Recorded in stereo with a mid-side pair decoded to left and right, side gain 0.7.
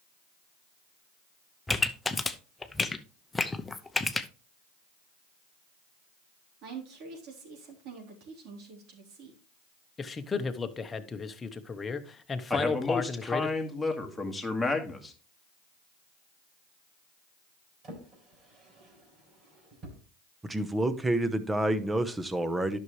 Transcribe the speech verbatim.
I am curious to see something of the teaching she was to receive. If she could have looked ahead to his future career and I have final a part in most the greatest... kind letter from Sir Magnus. But you've located the diagnosis already.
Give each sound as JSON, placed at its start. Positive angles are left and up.
{"t": 1.7, "sound": "a pop", "azimuth_deg": 15, "distance_m": 0.7}
{"t": 6.6, "sound": "a woman speaking", "azimuth_deg": -60, "distance_m": 4.0}
{"t": 10.0, "sound": "a man speaking", "azimuth_deg": 20, "distance_m": 1.0}
{"t": 12.5, "sound": "a man speaking", "azimuth_deg": 5, "distance_m": 1.9}
{"t": 17.8, "sound": "a drawer", "azimuth_deg": -40, "distance_m": 4.0}
{"t": 20.4, "sound": "a man speaking", "azimuth_deg": -15, "distance_m": 0.9}